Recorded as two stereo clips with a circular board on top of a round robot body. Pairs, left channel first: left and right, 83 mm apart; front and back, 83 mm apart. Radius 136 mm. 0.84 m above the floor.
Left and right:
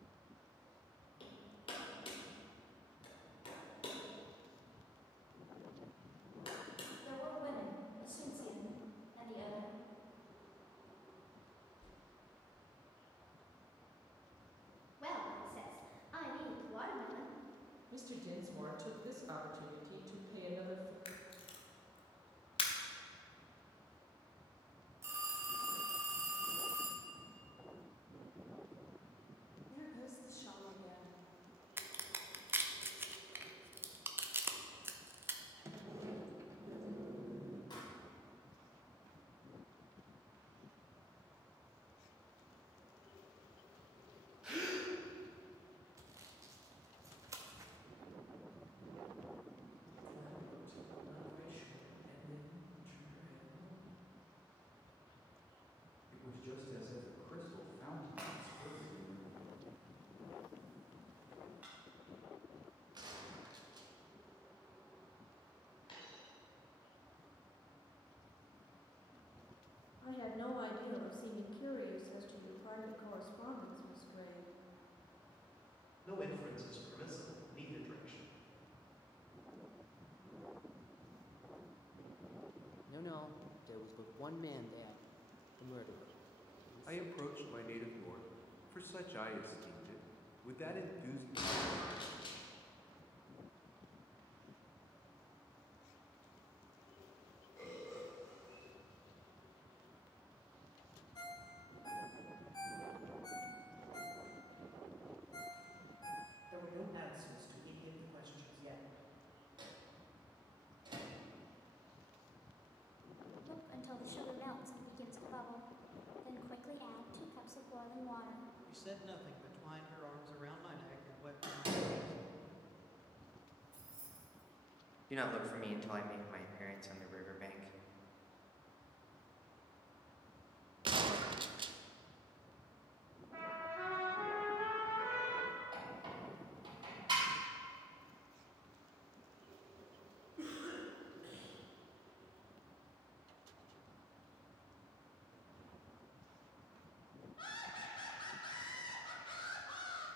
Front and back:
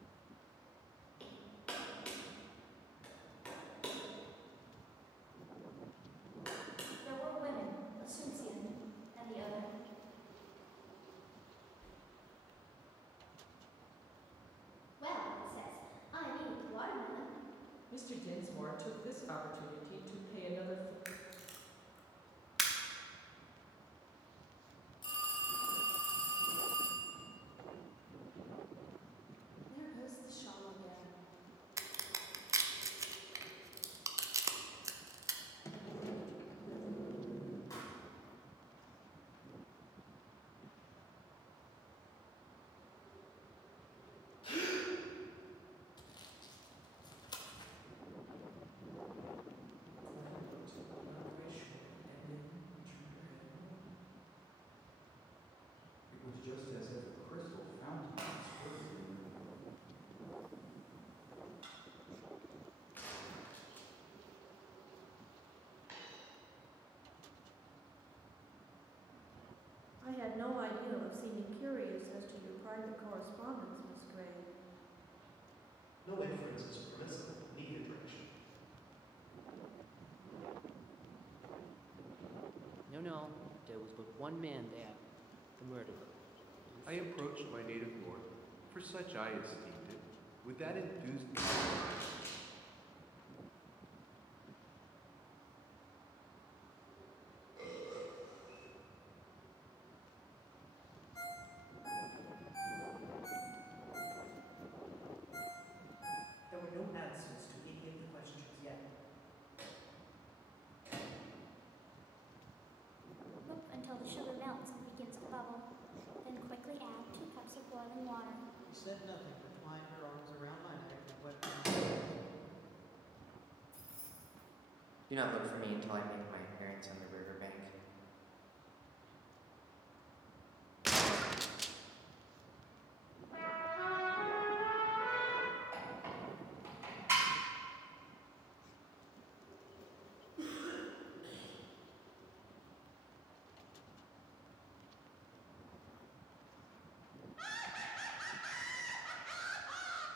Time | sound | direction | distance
1.2 | hammering | 80° left | 1.7 m
7.0 | a woman speaking | 105° left | 3.5 m
11.8 | a whoosh | 70° left | 0.8 m
15.0 | a woman speaking | 10° left | 1.6 m
17.9 | a woman speaking | 50° right | 1.6 m
21.1 | a camera shutter | 90° left | 0.8 m
25.0 | a phone ringing | 30° right | 1.0 m
29.7 | a woman speaking | 35° left | 1.6 m
31.8 | a crack | 145° right | 0.9 m
35.6 | a sliding door | 45° right | 1.1 m
37.7 | a pop | 50° left | 1.9 m
44.4 | a gasp | 10° right | 1.7 m
46.0 | sawing | 35° right | 0.8 m
50.0 | a man speaking | 155° left | 3.5 m
56.1 | a man speaking | 30° left | 3 m
58.2 | a crack | 165° right | 1.1 m
63.0 | a gunshot | 65° right | 1.4 m
65.9 | a dropped coin | 115° left | 2 m
70.0 | a woman speaking | 115° left | 1.3 m
76.0 | a man speaking | 10° left | 3 m
82.9 | a woman speaking | 110° left | 0.5 m
86.9 | a man speaking | 125° left | 1.1 m
91.3 | a gunshot | 65° left | 1.0 m
97.6 | a bird | 145° left | 2.5 m
101.2 | a ringtone | 50° left | 1.1 m
106.5 | a man speaking | 60° right | 2.0 m
109.6 | a microwave | 115° right | 1.5 m
113.5 | a woman speaking | 130° left | 0.9 m
118.7 | a man speaking | straight ahead | 1.2 m
121.4 | a door slam | 95° right | 1.8 m
123.7 | keys jangling | 65° right | 3 m
125.1 | a man speaking | 175° left | 1.1 m
130.8 | a gunshot | 90° right | 0.5 m
133.3 | a trumpet | 30° right | 2.5 m
135.7 | a squeak | 120° right | 1.6 m
140.4 | a cough | 155° right | 2.5 m
147.4 | laughter | 85° left | 1.8 m